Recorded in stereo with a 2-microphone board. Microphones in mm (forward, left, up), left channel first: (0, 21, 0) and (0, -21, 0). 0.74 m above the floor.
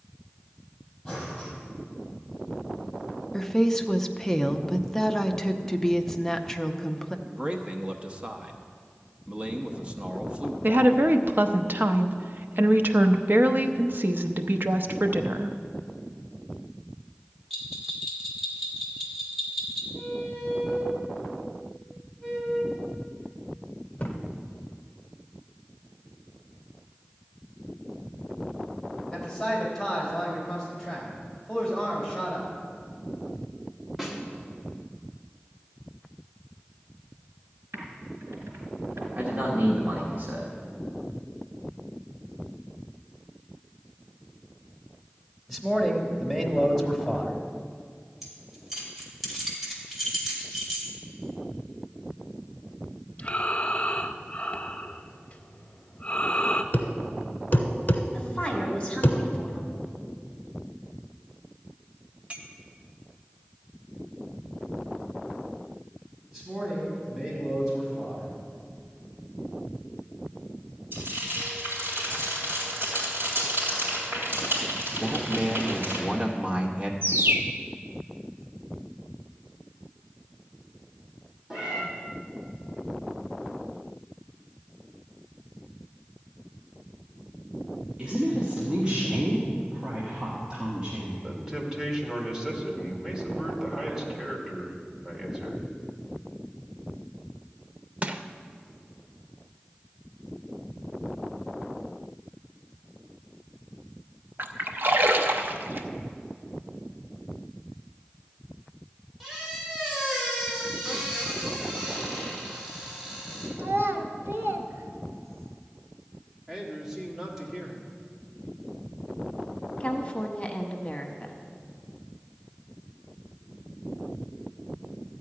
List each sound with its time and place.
1.1 s breathing: 15° left (ahead or behind), 4.5 m
3.3 s a woman speaking: 10° left (ahead or behind), 0.6 m
7.2 s a man speaking: 25° right (ahead or behind), 0.9 m
10.6 s a woman speaking: 50° right (ahead or behind), 0.6 m
17.5 s a bell: centre (ahead or behind), 1.9 m
19.9 s a squeak: 15° left (ahead or behind), 4 m
24.0 s a thud: 30° left (ahead or behind), 1.2 m
29.1 s a man speaking: 5° left (ahead or behind), 4 m
34.0 s a snare drum: 5° right (ahead or behind), 1.5 m
37.7 s typing on a keyboard: 85° right, 2.5 m
39.1 s a man speaking: 50° right (ahead or behind), 1.4 m
45.5 s a man speaking: centre (ahead or behind), 1.1 m
48.2 s keys jangling: centre (ahead or behind), 2.5 m
53.2 s breathing: 30° left (ahead or behind), 0.6 m
56.7 s a thud: 45° left (ahead or behind), 1.0 m
58.1 s a woman speaking: 25° left (ahead or behind), 2.5 m
62.3 s a clink: 30° right (ahead or behind), 1.0 m
66.3 s a man speaking: 10° right (ahead or behind), 5.5 m
70.9 s frying: 60° right (ahead or behind), 3.5 m
75.0 s a man speaking: 35° right (ahead or behind), 1.3 m
77.0 s a bird: 60° right (ahead or behind), 0.7 m
81.5 s a cat meowing: 15° right (ahead or behind), 3.5 m
88.0 s a woman speaking: 25° right (ahead or behind), 1.5 m
91.2 s a man speaking: 15° right (ahead or behind), 1.9 m
98.0 s crushing: 35° right (ahead or behind), 0.6 m
104.4 s a splash: 55° right (ahead or behind), 0.7 m
109.2 s a squeak: centre (ahead or behind), 3.5 m
113.6 s a child speaking: 85° right, 1.4 m
116.5 s a man speaking: 10° right (ahead or behind), 1.8 m
119.8 s a woman speaking: 30° left (ahead or behind), 1.1 m